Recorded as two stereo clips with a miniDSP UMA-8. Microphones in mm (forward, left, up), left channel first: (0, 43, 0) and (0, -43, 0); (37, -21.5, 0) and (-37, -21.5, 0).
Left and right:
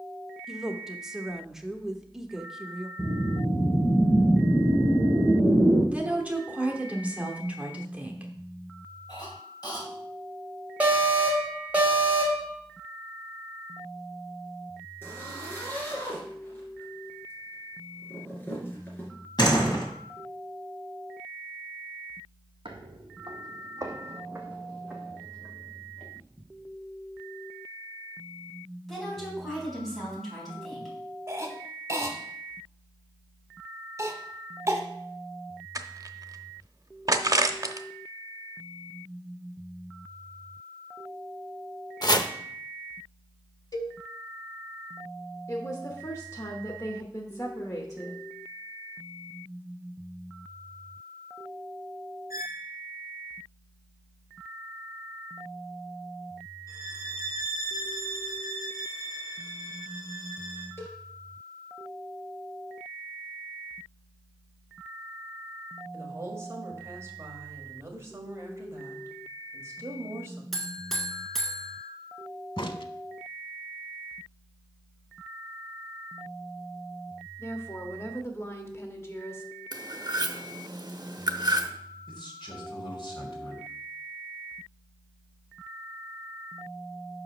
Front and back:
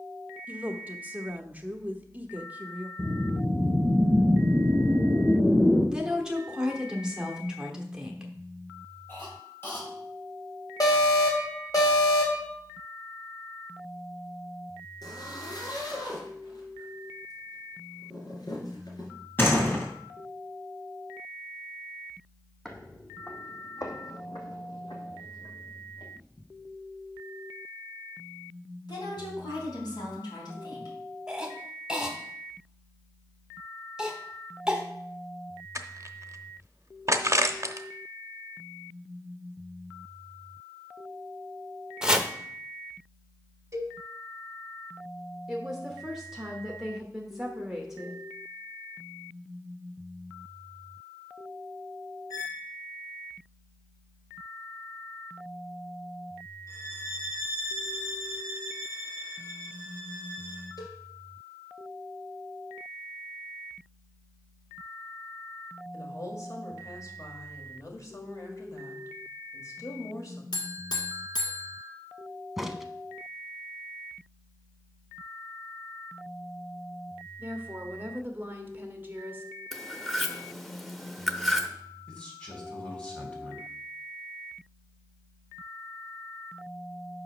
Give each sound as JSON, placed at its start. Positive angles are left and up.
{"t": 0.5, "sound": "a woman speaking", "azimuth_deg": -165, "distance_m": 0.7}
{"t": 3.0, "sound": "a whoosh", "azimuth_deg": 60, "distance_m": 3.5}
{"t": 5.9, "sound": "a woman speaking", "azimuth_deg": -125, "distance_m": 1.0}
{"t": 9.1, "sound": "a cough", "azimuth_deg": 55, "distance_m": 5.0}
{"t": 10.8, "sound": "an alarm", "azimuth_deg": -20, "distance_m": 2.0}
{"t": 15.0, "sound": "a zipper", "azimuth_deg": 25, "distance_m": 2.5}
{"t": 19.4, "sound": "a door slam", "azimuth_deg": 60, "distance_m": 2.5}
{"t": 22.6, "sound": "footsteps", "azimuth_deg": -85, "distance_m": 1.4}
{"t": 28.9, "sound": "a woman speaking", "azimuth_deg": 5, "distance_m": 4.0}
{"t": 31.3, "sound": "a cough", "azimuth_deg": -110, "distance_m": 1.3}
{"t": 35.8, "sound": "crushing", "azimuth_deg": -135, "distance_m": 0.6}
{"t": 42.0, "sound": "chopping", "azimuth_deg": 100, "distance_m": 0.6}
{"t": 43.7, "sound": "a cowbell", "azimuth_deg": 135, "distance_m": 0.8}
{"t": 45.5, "sound": "a woman speaking", "azimuth_deg": 100, "distance_m": 0.8}
{"t": 52.3, "sound": "a squeak", "azimuth_deg": -35, "distance_m": 2.0}
{"t": 56.7, "sound": "a violin", "azimuth_deg": 40, "distance_m": 1.9}
{"t": 60.8, "sound": "a cowbell", "azimuth_deg": 30, "distance_m": 2.5}
{"t": 65.9, "sound": "a woman speaking", "azimuth_deg": -35, "distance_m": 1.8}
{"t": 70.5, "sound": "a buzzer", "azimuth_deg": 5, "distance_m": 1.3}
{"t": 72.6, "sound": "a crack", "azimuth_deg": 95, "distance_m": 0.6}
{"t": 77.4, "sound": "a woman speaking", "azimuth_deg": 130, "distance_m": 1.1}
{"t": 79.7, "sound": "cutlery clinking", "azimuth_deg": -90, "distance_m": 0.7}
{"t": 82.1, "sound": "a man speaking", "azimuth_deg": 70, "distance_m": 3.0}